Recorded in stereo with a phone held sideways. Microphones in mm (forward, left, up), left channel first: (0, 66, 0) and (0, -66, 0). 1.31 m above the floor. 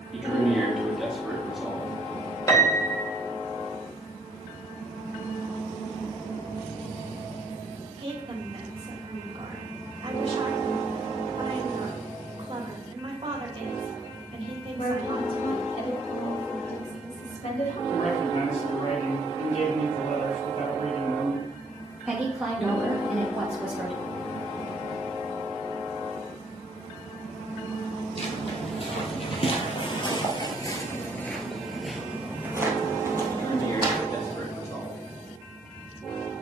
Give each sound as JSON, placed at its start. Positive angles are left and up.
{"t": 0.1, "sound": "a man speaking", "side_deg": -5, "distance_m": 2.5}
{"t": 2.5, "sound": "a piano", "side_deg": 25, "distance_m": 1.8}
{"t": 8.0, "sound": "a woman speaking", "side_deg": -40, "distance_m": 3.0}
{"t": 14.8, "sound": "a woman speaking", "side_deg": 60, "distance_m": 2.5}
{"t": 17.9, "sound": "a man speaking", "side_deg": 60, "distance_m": 4.5}
{"t": 22.1, "sound": "a woman speaking", "side_deg": -10, "distance_m": 1.6}
{"t": 28.2, "sound": "footsteps", "side_deg": 45, "distance_m": 3.0}
{"t": 33.3, "sound": "a man speaking", "side_deg": 30, "distance_m": 2.5}